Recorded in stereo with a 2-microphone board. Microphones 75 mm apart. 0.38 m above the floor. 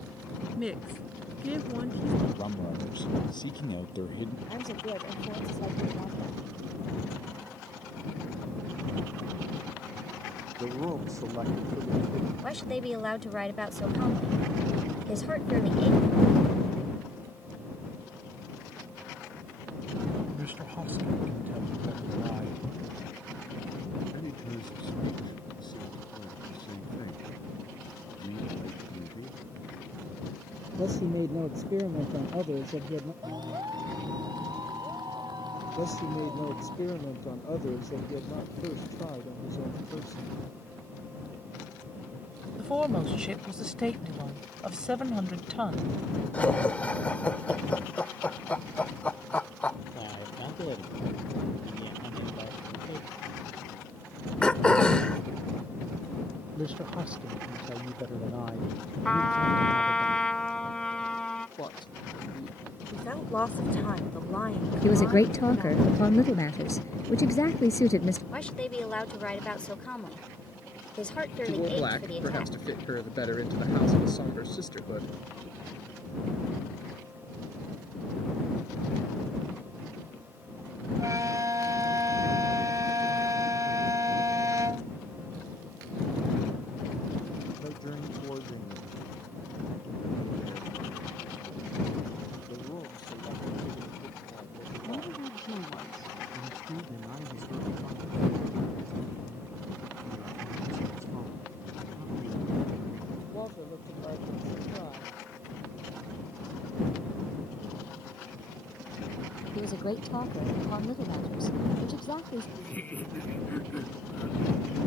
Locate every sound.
0.6 s a woman speaking: 10° right (ahead or behind); by 2.2 s 30° right (ahead or behind)
2.4 s a man speaking: 75° left (ahead or behind)
4.5 s a woman speaking: 55° left (ahead or behind)
10.6 s a man speaking: 45° right (ahead or behind)
12.4 s a woman speaking: 5° right (ahead or behind)
20.3 s a man speaking: 25° right (ahead or behind)
22.6 s a thud: 15° left (ahead or behind)
24.1 s a man speaking: 75° left (ahead or behind)
30.8 s a man speaking: 50° right (ahead or behind)
33.2 s a clap: 70° right (ahead or behind)
35.8 s a man speaking: 50° left (ahead or behind)
42.6 s a woman speaking: 10° right (ahead or behind)
46.3 s laughter: 20° left (ahead or behind)
50.0 s a man speaking: 80° left
54.4 s throat clearing: 15° left (ahead or behind)
56.5 s a man speaking: 15° right (ahead or behind)
59.0 s a trumpet: 10° left (ahead or behind)
61.6 s a man speaking: 85° left
62.9 s a woman speaking: 20° left (ahead or behind)
64.8 s a woman speaking: 45° left (ahead or behind)
68.3 s a woman speaking: 15° left (ahead or behind)
71.5 s a man speaking: 65° left (ahead or behind)
81.0 s a violin: 45° right (ahead or behind)
87.6 s a man speaking: 85° left
92.5 s a man speaking: 65° left (ahead or behind)
94.8 s a woman speaking: 60° left (ahead or behind)
96.3 s a man speaking: 40° right (ahead or behind)
103.3 s a woman speaking: 50° left (ahead or behind)
109.5 s a woman speaking: 85° left
112.6 s laughter: 20° left (ahead or behind)